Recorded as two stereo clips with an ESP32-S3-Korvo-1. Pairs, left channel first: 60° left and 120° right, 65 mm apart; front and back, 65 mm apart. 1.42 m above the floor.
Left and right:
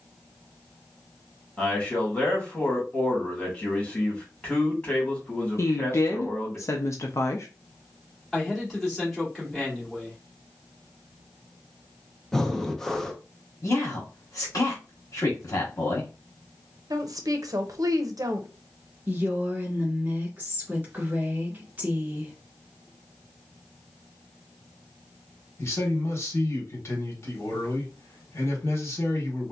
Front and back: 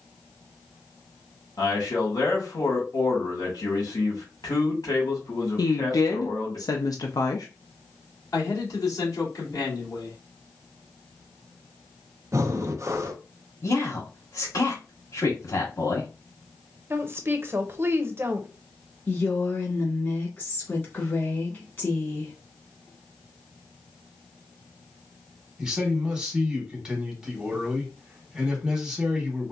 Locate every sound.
1.6 s a man speaking: 10° right, 2 m
5.6 s a woman speaking: 20° left, 0.6 m
8.3 s a man speaking: 30° right, 2 m
12.3 s breathing: 140° left, 0.6 m
13.6 s a man speaking: 25° left, 1.2 m
16.9 s a woman speaking: 130° right, 0.7 m
19.1 s a woman speaking: 60° right, 1.8 m
25.6 s a man speaking: 105° left, 1.5 m